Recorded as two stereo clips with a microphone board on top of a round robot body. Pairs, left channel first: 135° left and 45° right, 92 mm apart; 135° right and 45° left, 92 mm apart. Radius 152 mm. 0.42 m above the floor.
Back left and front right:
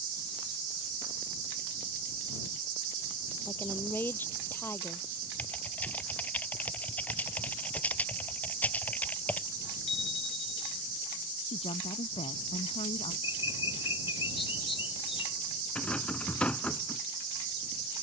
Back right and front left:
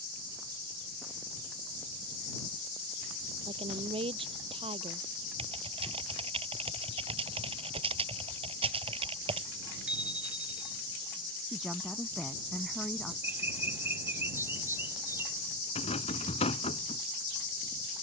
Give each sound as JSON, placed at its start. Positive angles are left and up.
{"t": 3.5, "sound": "a woman speaking", "azimuth_deg": 65}
{"t": 5.4, "sound": "typing on a keyboard", "azimuth_deg": 60}
{"t": 9.9, "sound": "a bicycle bell", "azimuth_deg": 125}
{"t": 11.5, "sound": "a woman speaking", "azimuth_deg": 135}
{"t": 13.2, "sound": "a bird", "azimuth_deg": 110}
{"t": 15.8, "sound": "a rattle", "azimuth_deg": -145}